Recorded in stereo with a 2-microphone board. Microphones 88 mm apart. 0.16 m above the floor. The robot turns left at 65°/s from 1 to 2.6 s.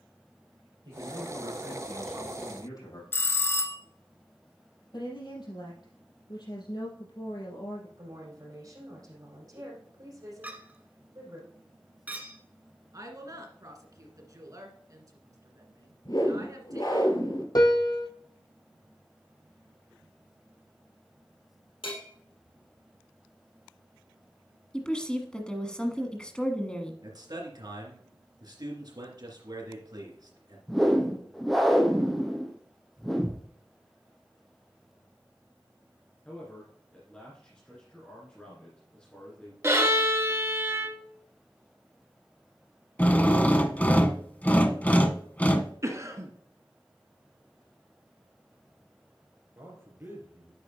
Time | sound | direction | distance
0.8 | a man speaking | 125° right | 4.5 m
3.1 | a bell | 25° left (ahead or behind) | 1.0 m
4.9 | a woman speaking | 55° left (ahead or behind) | 5 m
8.0 | a woman speaking | 40° right (ahead or behind) | 5 m
10.4 | a clink | 20° right (ahead or behind) | 1.3 m
12.9 | a woman speaking | 40° right (ahead or behind) | 1.8 m
16.1 | a whoosh | 55° left (ahead or behind) | 1.5 m
17.6 | a piano | 50° left (ahead or behind) | 1.1 m
21.8 | a bell | 70° left (ahead or behind) | 3 m
24.7 | a woman speaking | 10° left (ahead or behind) | 1.1 m
27.0 | a man speaking | 50° right (ahead or behind) | 2.5 m
30.7 | a whoosh | centre (ahead or behind) | 1.4 m
36.2 | a man speaking | 15° left (ahead or behind) | 2 m
39.6 | a violin | 30° right (ahead or behind) | 0.8 m
43.0 | a drill | 20° left (ahead or behind) | 0.6 m
45.8 | a cough | 35° right (ahead or behind) | 1.2 m
49.5 | a man speaking | 25° right (ahead or behind) | 3.5 m